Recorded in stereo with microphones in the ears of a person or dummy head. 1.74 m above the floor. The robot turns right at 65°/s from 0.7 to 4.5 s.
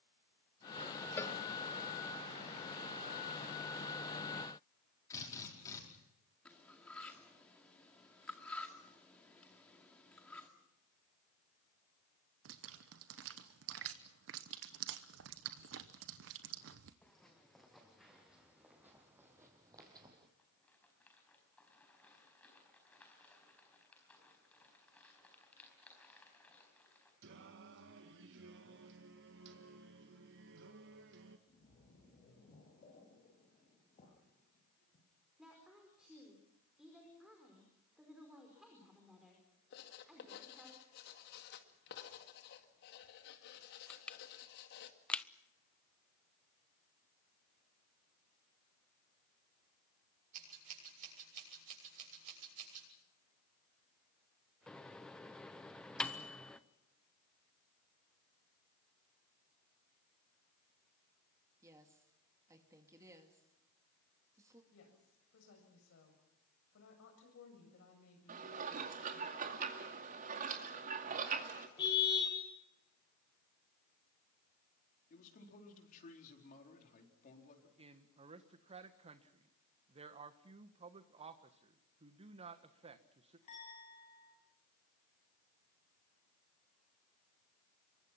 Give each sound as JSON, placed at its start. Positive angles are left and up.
{"t": 1.2, "sound": "a cowbell", "side_deg": 10, "distance_m": 1.1}
{"t": 5.1, "sound": "a drill", "side_deg": 20, "distance_m": 5.0}
{"t": 6.5, "sound": "cutlery clinking", "side_deg": 10, "distance_m": 2.0}
{"t": 12.4, "sound": "dripping", "side_deg": -65, "distance_m": 0.9}
{"t": 17.0, "sound": "footsteps", "side_deg": 5, "distance_m": 6.0}
{"t": 20.4, "sound": "a rattle", "side_deg": 5, "distance_m": 4.5}
{"t": 27.2, "sound": "singing", "side_deg": -65, "distance_m": 1.8}
{"t": 31.5, "sound": "a splash", "side_deg": 35, "distance_m": 9.0}
{"t": 35.4, "sound": "a woman speaking", "side_deg": -5, "distance_m": 5.0}
{"t": 39.7, "sound": "writing", "side_deg": 60, "distance_m": 2.0}
{"t": 43.9, "sound": "crushing", "side_deg": 10, "distance_m": 0.6}
{"t": 50.3, "sound": "scissors", "side_deg": -45, "distance_m": 8.0}
{"t": 54.7, "sound": "a microwave", "side_deg": 5, "distance_m": 0.7}
{"t": 61.6, "sound": "a woman speaking", "side_deg": -15, "distance_m": 2.5}
{"t": 64.7, "sound": "a woman speaking", "side_deg": 75, "distance_m": 7.5}
{"t": 68.3, "sound": "dishes clattering", "side_deg": -45, "distance_m": 2.0}
{"t": 71.8, "sound": "a car horn", "side_deg": 25, "distance_m": 3.0}
{"t": 75.1, "sound": "a man speaking", "side_deg": 50, "distance_m": 4.5}
{"t": 77.8, "sound": "a man speaking", "side_deg": -35, "distance_m": 1.5}
{"t": 83.5, "sound": "a clink", "side_deg": 40, "distance_m": 8.5}